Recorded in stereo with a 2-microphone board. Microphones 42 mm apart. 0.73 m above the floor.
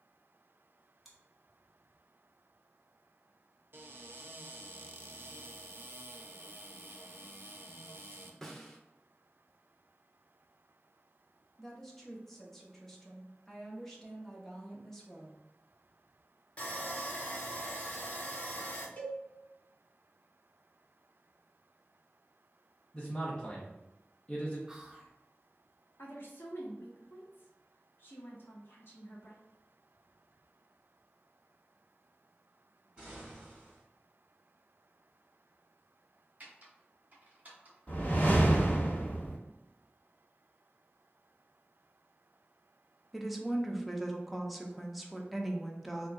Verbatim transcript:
That is truth, said Sir Tristram. I understand thy valiantness well. Dismount plan. It is a... Are there so many weak points? She went on, catching her breath. It is wonderfully little consequence what anyone does.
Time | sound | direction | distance
1.1 | chewing | centre (ahead or behind) | 0.9 m
3.7 | a cupboard door | 60° right (ahead or behind) | 0.6 m
8.4 | a snare drum | 10° left (ahead or behind) | 0.6 m
11.6 | a woman speaking | 5° left (ahead or behind) | 1.0 m
16.6 | sawing | 25° left (ahead or behind) | 0.9 m
19.0 | a cowbell | 30° left (ahead or behind) | 1.2 m
22.9 | a man speaking | 20° left (ahead or behind) | 0.9 m
24.7 | whispering | 10° right (ahead or behind) | 1.2 m
26.0 | a woman speaking | 60° left (ahead or behind) | 1.4 m
33.0 | an explosion | 25° right (ahead or behind) | 1.7 m
36.4 | typing on a keyboard | 40° right (ahead or behind) | 1.5 m
37.9 | a whoosh | 45° left (ahead or behind) | 0.9 m
43.1 | a woman speaking | centre (ahead or behind) | 0.6 m